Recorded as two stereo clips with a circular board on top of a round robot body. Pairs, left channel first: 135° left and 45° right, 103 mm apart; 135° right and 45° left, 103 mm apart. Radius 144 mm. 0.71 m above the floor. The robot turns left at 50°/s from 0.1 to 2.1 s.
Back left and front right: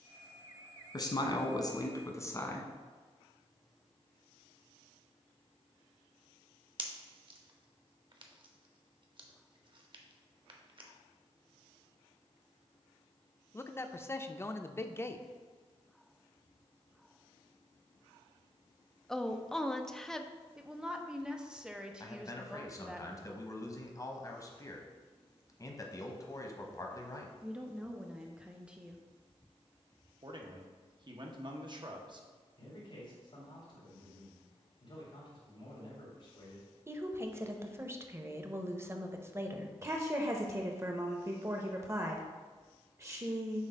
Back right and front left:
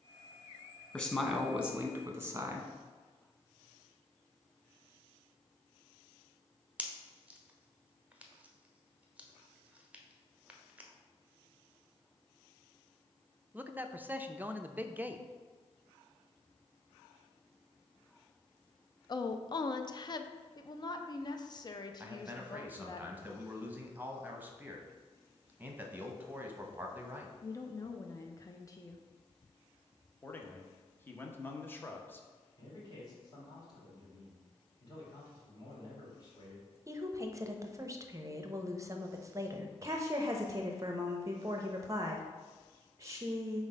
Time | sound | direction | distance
0.9 | a man speaking | 155° left | 1.2 m
6.8 | a pop | 30° right | 1.0 m
13.5 | a man speaking | 100° left | 0.6 m
19.1 | a woman speaking | 140° right | 0.6 m
20.6 | a woman speaking | 120° right | 0.8 m
22.0 | a man speaking | 105° left | 1.2 m
27.4 | a woman speaking | 115° right | 0.7 m
30.2 | a man speaking | 70° right | 1.1 m
32.6 | a man speaking | 175° left | 2.5 m
36.9 | a woman speaking | 5° left | 0.8 m
39.8 | a woman speaking | 5° left | 0.8 m